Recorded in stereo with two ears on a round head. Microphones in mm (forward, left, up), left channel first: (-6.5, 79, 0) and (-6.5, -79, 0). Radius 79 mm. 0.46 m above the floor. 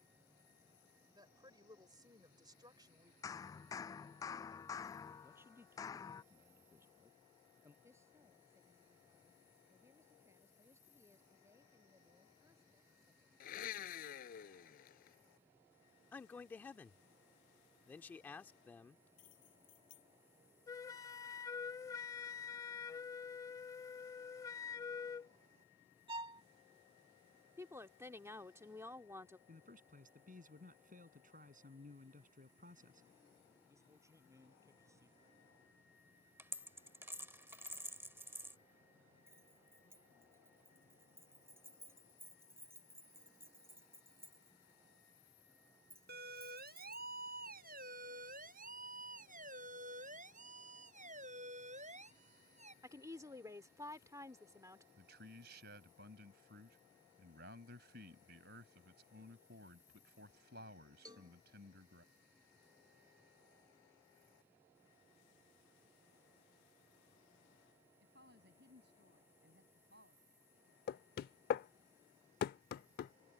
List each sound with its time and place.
1.1 s a woman speaking: 25° right (ahead or behind)
3.2 s hammering: 20° left (ahead or behind)
5.2 s a man speaking: 15° right (ahead or behind)
7.8 s a woman speaking: 15° right (ahead or behind)
13.4 s a blender: 50° left (ahead or behind)
16.1 s a man speaking: 10° left (ahead or behind)
19.2 s keys jangling: 45° left (ahead or behind)
20.7 s a flute: 20° left (ahead or behind)
26.1 s a violin: 30° right (ahead or behind)
27.6 s a woman speaking: 15° right (ahead or behind)
29.5 s a man speaking: 45° right (ahead or behind)
33.6 s a man speaking: 15° right (ahead or behind)
36.4 s a dropped coin: 15° right (ahead or behind)
39.3 s keys jangling: 15° right (ahead or behind)
46.1 s a siren: 55° right (ahead or behind); by 52.7 s 40° right (ahead or behind)
52.8 s a woman speaking: 15° right (ahead or behind)
55.0 s a man speaking: 60° right (ahead or behind)
61.0 s a cowbell: 20° right (ahead or behind)
68.0 s a woman speaking: 60° right (ahead or behind)
70.9 s knocking: 55° left (ahead or behind)